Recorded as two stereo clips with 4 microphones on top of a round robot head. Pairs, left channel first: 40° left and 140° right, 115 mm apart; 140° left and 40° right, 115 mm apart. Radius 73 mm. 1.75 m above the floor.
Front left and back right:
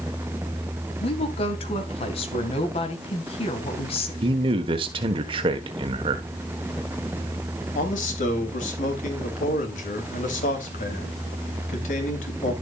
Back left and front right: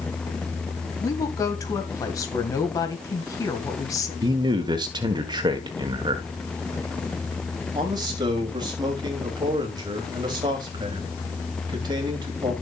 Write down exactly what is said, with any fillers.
We will go to a place where nobody can hear what we say. He knew this tender trait in her. On the stove was smoking a porringer in a saucepan, containing two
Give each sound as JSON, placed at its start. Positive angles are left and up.
{"t": 1.0, "sound": "a woman speaking", "azimuth_deg": 80, "distance_m": 2.0}
{"t": 4.2, "sound": "a man speaking", "azimuth_deg": -90, "distance_m": 1.3}
{"t": 7.8, "sound": "a man speaking", "azimuth_deg": 20, "distance_m": 3.0}